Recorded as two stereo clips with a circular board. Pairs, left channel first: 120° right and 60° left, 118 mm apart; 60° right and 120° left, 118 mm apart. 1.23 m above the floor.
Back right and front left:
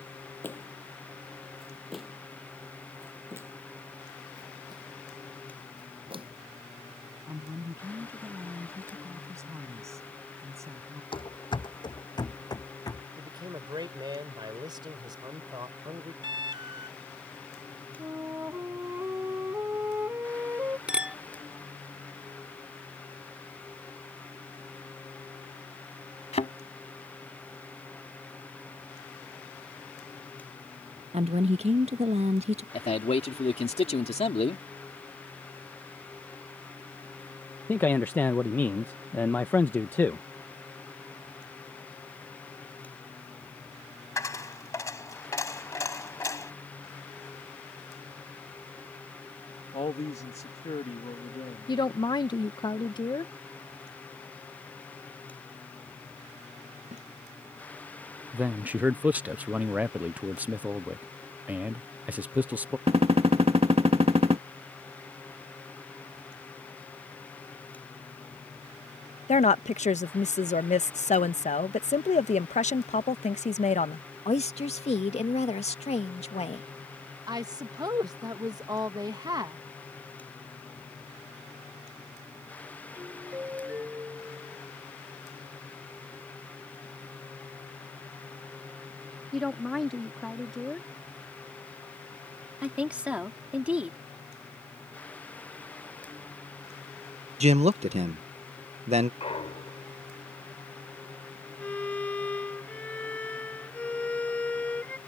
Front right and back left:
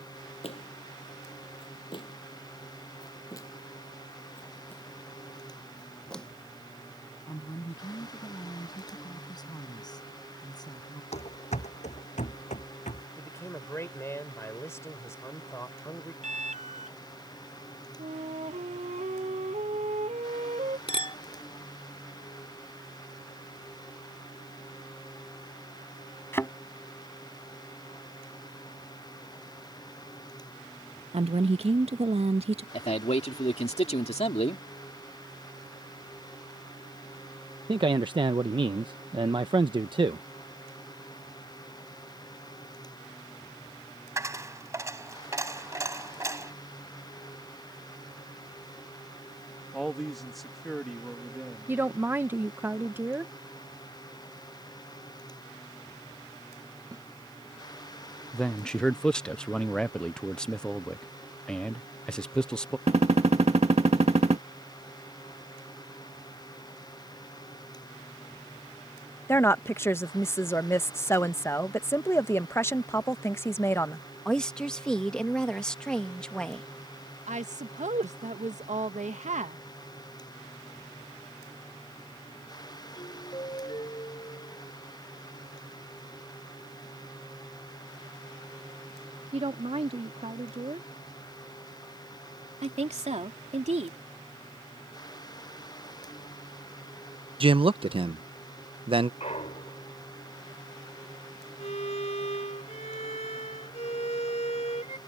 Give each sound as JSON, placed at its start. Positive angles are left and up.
{"t": 0.4, "sound": "footsteps", "azimuth_deg": -50}
{"t": 7.3, "sound": "a woman speaking", "azimuth_deg": -5}
{"t": 11.1, "sound": "running footsteps", "azimuth_deg": -75}
{"t": 13.2, "sound": "a man speaking", "azimuth_deg": 5}
{"t": 16.2, "sound": "an alarm", "azimuth_deg": 110}
{"t": 18.0, "sound": "a flute", "azimuth_deg": 135}
{"t": 20.9, "sound": "a clink", "azimuth_deg": -20}
{"t": 26.3, "sound": "a thud", "azimuth_deg": -125}
{"t": 31.1, "sound": "a woman speaking", "azimuth_deg": 85}
{"t": 32.7, "sound": "a man speaking", "azimuth_deg": -90}
{"t": 37.7, "sound": "a man speaking", "azimuth_deg": 165}
{"t": 44.2, "sound": "a dropped coin", "azimuth_deg": 180}
{"t": 49.7, "sound": "a man speaking", "azimuth_deg": -150}
{"t": 51.7, "sound": "a woman speaking", "azimuth_deg": -170}
{"t": 56.9, "sound": "a snare drum", "azimuth_deg": 60}
{"t": 58.3, "sound": "a man speaking", "azimuth_deg": 10}
{"t": 62.9, "sound": "a gunshot", "azimuth_deg": 95}
{"t": 69.3, "sound": "a woman speaking", "azimuth_deg": -130}
{"t": 74.2, "sound": "a woman speaking", "azimuth_deg": -145}
{"t": 77.3, "sound": "a woman speaking", "azimuth_deg": 115}
{"t": 83.0, "sound": "a doorbell", "azimuth_deg": -10}
{"t": 89.3, "sound": "a woman speaking", "azimuth_deg": 150}
{"t": 92.6, "sound": "a woman speaking", "azimuth_deg": 140}
{"t": 97.4, "sound": "a man speaking", "azimuth_deg": 80}
{"t": 99.2, "sound": "a clunk", "azimuth_deg": -85}
{"t": 101.6, "sound": "a violin", "azimuth_deg": -45}